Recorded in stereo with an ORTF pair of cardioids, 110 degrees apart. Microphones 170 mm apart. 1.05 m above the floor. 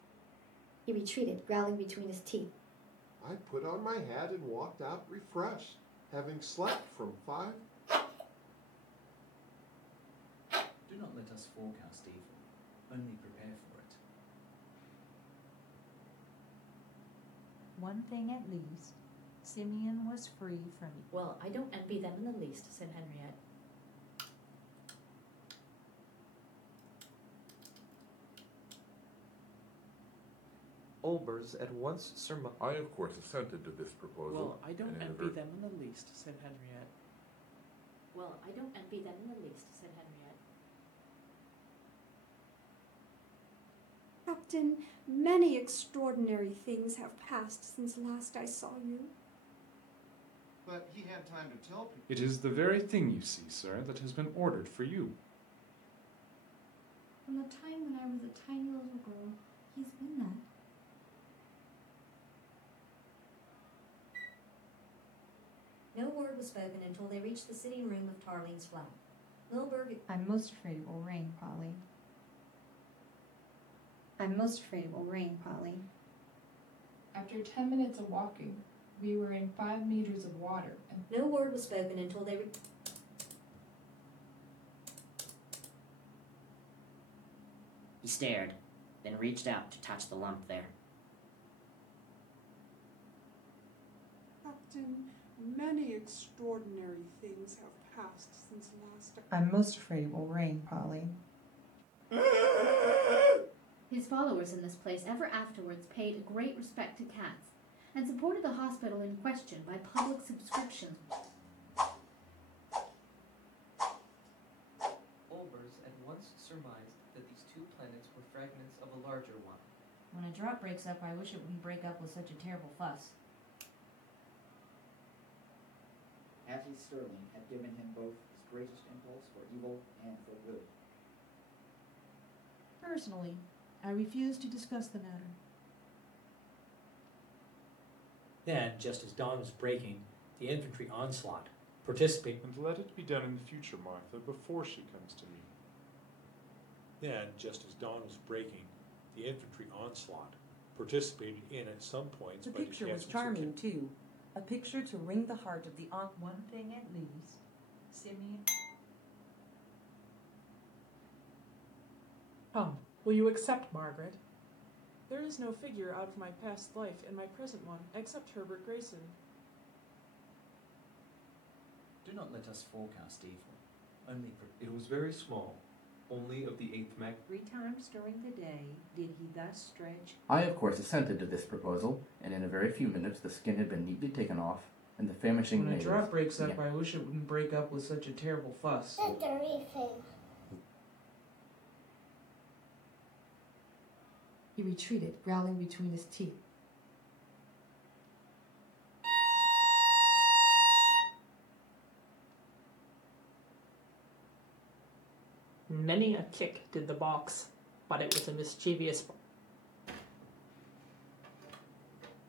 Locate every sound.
0.9 s a woman speaking: 40° right, 0.8 m
3.2 s a man speaking: 30° right, 0.6 m
6.7 s a zipper: 70° right, 0.9 m
10.9 s a man speaking: 60° right, 1.0 m
17.8 s a woman speaking: 20° left, 0.5 m
21.1 s a woman speaking: 55° right, 1.0 m
24.2 s a crack: 55° right, 0.8 m
31.0 s a man speaking: 20° right, 0.5 m
32.6 s a man speaking: 10° right, 0.5 m
34.3 s a woman speaking: 60° right, 0.6 m
38.1 s a woman speaking: 50° right, 0.8 m
44.3 s a woman speaking: 45° right, 0.6 m
50.7 s a man speaking: 55° right, 1.1 m
52.1 s a man speaking: 60° right, 0.6 m
57.3 s a woman speaking: 25° right, 1.2 m
64.1 s a flute: 65° right, 0.9 m
65.9 s a woman speaking: 70° right, 1.1 m
70.1 s a woman speaking: 5° right, 0.7 m
74.2 s a woman speaking: 65° right, 0.8 m
77.1 s a woman speaking: 60° right, 1.1 m
81.1 s a woman speaking: 40° right, 0.9 m
82.5 s typing on a keyboard: 35° right, 0.9 m
88.0 s a man speaking: 65° right, 0.8 m
94.4 s a woman speaking: 50° right, 0.8 m
99.3 s a woman speaking: 15° right, 0.7 m
102.1 s a scream: 70° right, 0.7 m
103.9 s a woman speaking: 60° right, 0.8 m
110.0 s a whoosh: straight ahead, 0.7 m
115.3 s a man speaking: 65° right, 1.1 m
120.1 s a woman speaking: 35° right, 1.2 m
123.6 s a finger snap: 60° right, 0.8 m
126.5 s a man speaking: 65° right, 0.9 m
132.8 s a woman speaking: straight ahead, 0.7 m
138.5 s a man speaking: 55° right, 0.9 m
142.4 s a man speaking: 40° right, 0.6 m
147.0 s a man speaking: 35° right, 0.6 m
152.4 s a woman speaking: 15° right, 0.7 m
156.2 s a woman speaking: 30° right, 0.9 m
158.5 s a clink: 5° right, 0.6 m
162.5 s a woman speaking: 25° right, 0.7 m
165.1 s a woman speaking: 25° right, 0.7 m
172.1 s a man speaking: 30° right, 0.9 m
174.6 s a man speaking: 65° right, 1.0 m
177.3 s a woman speaking: 55° right, 0.8 m
180.3 s a man speaking: 5° right, 0.7 m
185.5 s a woman speaking: 55° right, 1.1 m
189.0 s a child speaking: 35° right, 1.2 m
194.6 s a woman speaking: 25° right, 1.1 m
199.0 s a violin: 60° right, 0.7 m
205.7 s a woman speaking: 25° right, 0.5 m
208.1 s crushing: straight ahead, 0.5 m
209.9 s a sliding door: 70° right, 0.7 m